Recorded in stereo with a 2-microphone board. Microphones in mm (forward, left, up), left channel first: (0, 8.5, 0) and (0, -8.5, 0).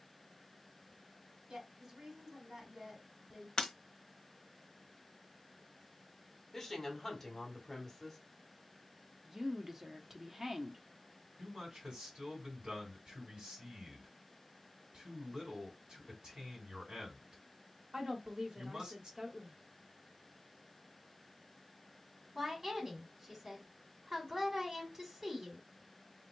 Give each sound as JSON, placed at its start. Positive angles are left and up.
{"t": 1.5, "sound": "a woman speaking", "side_deg": -55, "distance_m": 2.0}
{"t": 3.6, "sound": "breaking glass", "side_deg": 60, "distance_m": 0.8}
{"t": 6.5, "sound": "a woman speaking", "side_deg": 30, "distance_m": 1.3}
{"t": 9.2, "sound": "a woman speaking", "side_deg": -25, "distance_m": 0.7}
{"t": 11.4, "sound": "a man speaking", "side_deg": -60, "distance_m": 1.9}
{"t": 17.9, "sound": "a woman speaking", "side_deg": -50, "distance_m": 1.5}
{"t": 22.4, "sound": "a woman speaking", "side_deg": -20, "distance_m": 1.8}